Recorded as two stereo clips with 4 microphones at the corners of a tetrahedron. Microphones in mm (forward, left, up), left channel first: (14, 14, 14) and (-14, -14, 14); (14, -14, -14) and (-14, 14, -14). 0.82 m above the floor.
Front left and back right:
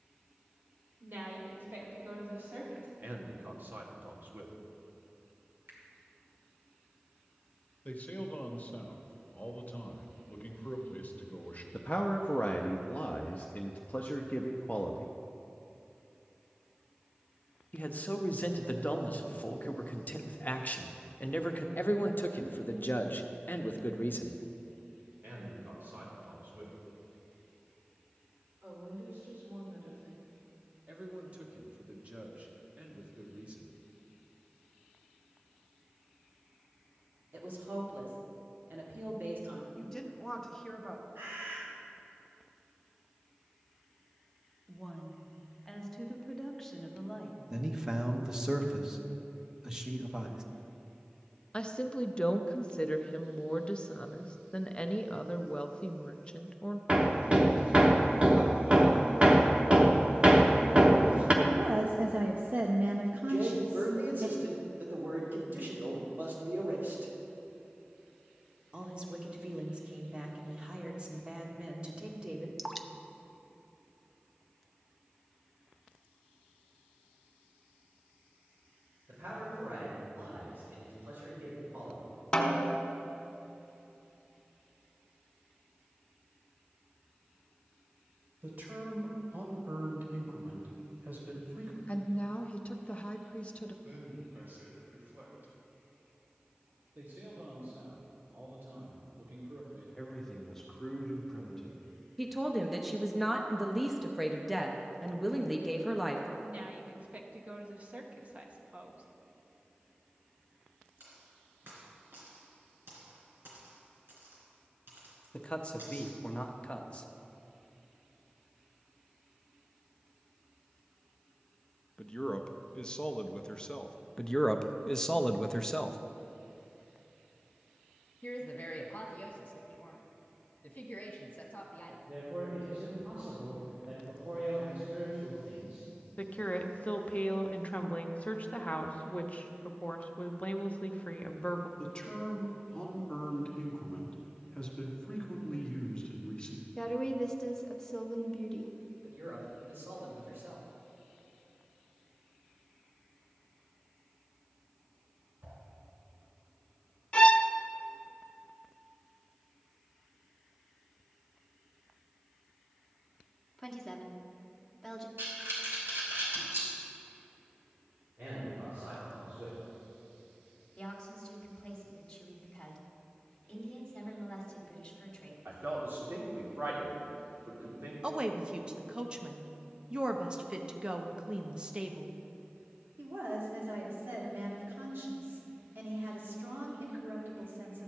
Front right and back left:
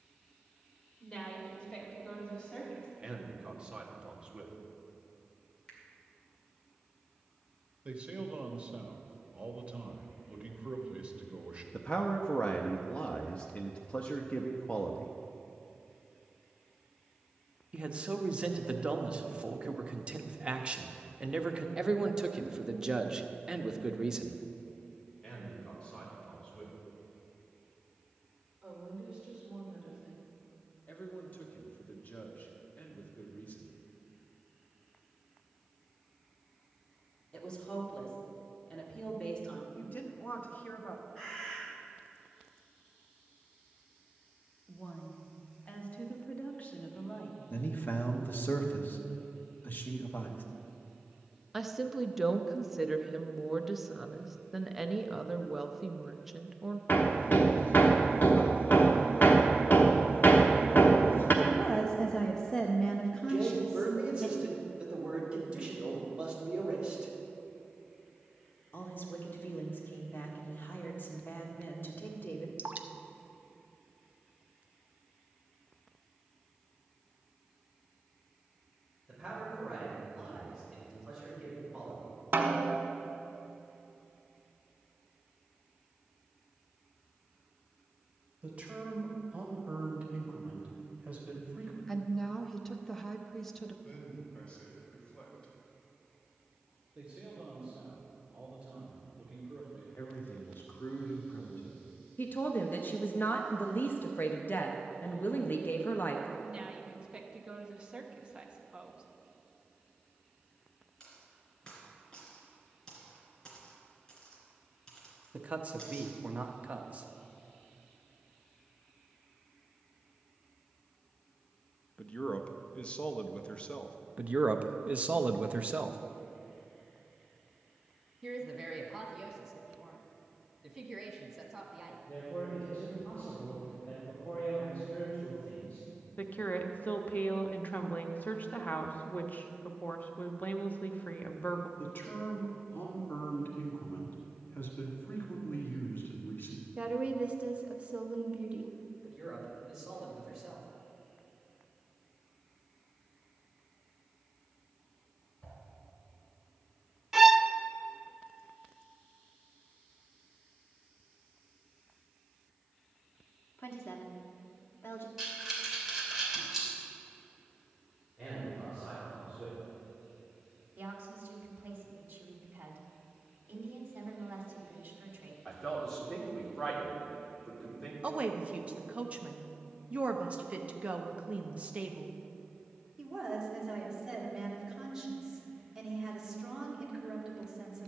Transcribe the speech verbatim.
Now you expect me to go to the circus. And become silent on the Swift. They sailed on south all the time, looking for a place to go The ashore. power of variety lies in its pleasure giving quality. He had so resented the dullness of folk who were content with action, and never could. Everyone took him for the judge, and with good reason. And become silent on the Swift. Oh, and there's just one little thing. Everyone took him for the judge, and with good reason. It was hopeless. An appeal based on You didn't want to hear about one. As to the production of the light. Then he found the surface, a sheet of ice. I simply don't consider him more dishonest than any other wealthy merchant or. He was, as I have said, a man of conscience. Jay firmly insisted that the word conditional must be erased. All his wicked feelings came back, and he hired some bad men to take David. The power of variety lies in its pleasure-giving quality. The term unearned increment has been frequent. And now he took the high priesthood. Then, I say, reflect. They sailed on south all the time, looking for a place. Everything was crude and primitive. He told him that she was not in the least afraid of death, and willingly gave her life. Now you expect to go to the circus, I suppose. The cuts of beef were not cuts. But Europe is solid with herself. But Europe is solid with herself. Here is the very apotheosis of the ornament. The figuration sets off the item. Therefore, it is impossible that corporeal and spiritual things. The curate, still pale and trembling, searched the house, which, of course, was blamelessly free of burglary. The term unearned increment has been frequently used in recent. Shadowy vistas of sylvan beauty. But Europe is solid with herself. twenty-seven. Belgium. And become silent on the Swift. The ox was too complacent with chewing the cud. Indians never molested British fur trade. I felt distinctly frightened, but could think. Away with you to the coachman. You're best fit to go and clean the stable. He was, as I have said, a man of conscience, and he had a strong, incorruptible sense of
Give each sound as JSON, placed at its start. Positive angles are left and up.
{"t": 1.0, "sound": "a woman speaking", "azimuth_deg": -105, "distance_m": 2.5}
{"t": 3.0, "sound": "a man speaking", "azimuth_deg": -160, "distance_m": 1.2}
{"t": 5.7, "sound": "a finger snap", "azimuth_deg": -110, "distance_m": 2.5}
{"t": 7.8, "sound": "a man speaking", "azimuth_deg": 85, "distance_m": 1.1}
{"t": 11.7, "sound": "a man speaking", "azimuth_deg": 0, "distance_m": 0.5}
{"t": 17.7, "sound": "a man speaking", "azimuth_deg": 80, "distance_m": 0.8}
{"t": 21.8, "sound": "a man speaking", "azimuth_deg": 65, "distance_m": 0.7}
{"t": 25.2, "sound": "a man speaking", "azimuth_deg": -115, "distance_m": 3.5}
{"t": 28.6, "sound": "a woman speaking", "azimuth_deg": -155, "distance_m": 3.5}
{"t": 30.9, "sound": "a man speaking", "azimuth_deg": -85, "distance_m": 1.4}
{"t": 37.3, "sound": "a woman speaking", "azimuth_deg": -110, "distance_m": 2.0}
{"t": 39.8, "sound": "a woman speaking", "azimuth_deg": -30, "distance_m": 1.0}
{"t": 41.1, "sound": "a bird", "azimuth_deg": -130, "distance_m": 3.5}
{"t": 44.7, "sound": "a woman speaking", "azimuth_deg": -30, "distance_m": 1.2}
{"t": 47.5, "sound": "a man speaking", "azimuth_deg": -65, "distance_m": 0.9}
{"t": 51.5, "sound": "a woman speaking", "azimuth_deg": 55, "distance_m": 0.6}
{"t": 56.9, "sound": "hammering", "azimuth_deg": -75, "distance_m": 1.0}
{"t": 61.4, "sound": "a woman speaking", "azimuth_deg": -110, "distance_m": 0.6}
{"t": 63.3, "sound": "a man speaking", "azimuth_deg": -160, "distance_m": 2.5}
{"t": 68.7, "sound": "a woman speaking", "azimuth_deg": -70, "distance_m": 1.7}
{"t": 72.6, "sound": "dripping", "azimuth_deg": 130, "distance_m": 0.5}
{"t": 79.1, "sound": "a man speaking", "azimuth_deg": -135, "distance_m": 4.0}
{"t": 82.3, "sound": "a snare drum", "azimuth_deg": 110, "distance_m": 1.5}
{"t": 88.4, "sound": "a man speaking", "azimuth_deg": -170, "distance_m": 2.5}
{"t": 91.9, "sound": "a woman speaking", "azimuth_deg": 30, "distance_m": 0.6}
{"t": 93.8, "sound": "a man speaking", "azimuth_deg": -105, "distance_m": 3.5}
{"t": 97.0, "sound": "a man speaking", "azimuth_deg": -160, "distance_m": 1.8}
{"t": 100.0, "sound": "a man speaking", "azimuth_deg": -35, "distance_m": 1.4}
{"t": 102.2, "sound": "a woman speaking", "azimuth_deg": -50, "distance_m": 0.7}
{"t": 106.4, "sound": "a woman speaking", "azimuth_deg": -170, "distance_m": 1.1}
{"t": 111.0, "sound": "a dropped coin", "azimuth_deg": -115, "distance_m": 3.0}
{"t": 115.3, "sound": "a man speaking", "azimuth_deg": 95, "distance_m": 0.8}
{"t": 122.0, "sound": "a man speaking", "azimuth_deg": -10, "distance_m": 0.6}
{"t": 124.2, "sound": "a man speaking", "azimuth_deg": 110, "distance_m": 0.5}
{"t": 128.2, "sound": "a woman speaking", "azimuth_deg": 60, "distance_m": 1.3}
{"t": 132.1, "sound": "a man speaking", "azimuth_deg": -110, "distance_m": 2.5}
{"t": 136.2, "sound": "a woman speaking", "azimuth_deg": -5, "distance_m": 0.8}
{"t": 141.8, "sound": "a man speaking", "azimuth_deg": -20, "distance_m": 1.9}
{"t": 146.8, "sound": "a woman speaking", "azimuth_deg": 105, "distance_m": 0.9}
{"t": 149.0, "sound": "a man speaking", "azimuth_deg": -140, "distance_m": 3.5}
{"t": 155.4, "sound": "a whoosh", "azimuth_deg": -105, "distance_m": 4.0}
{"t": 157.1, "sound": "a violin", "azimuth_deg": 65, "distance_m": 0.5}
{"t": 163.6, "sound": "a woman speaking", "azimuth_deg": -40, "distance_m": 1.4}
{"t": 165.2, "sound": "breathing", "azimuth_deg": -145, "distance_m": 3.0}
{"t": 168.2, "sound": "a man speaking", "azimuth_deg": -150, "distance_m": 4.0}
{"t": 170.8, "sound": "a woman speaking", "azimuth_deg": 115, "distance_m": 1.6}
{"t": 175.4, "sound": "a man speaking", "azimuth_deg": -125, "distance_m": 3.0}
{"t": 178.0, "sound": "a woman speaking", "azimuth_deg": 170, "distance_m": 0.8}
{"t": 183.0, "sound": "a woman speaking", "azimuth_deg": -150, "distance_m": 2.0}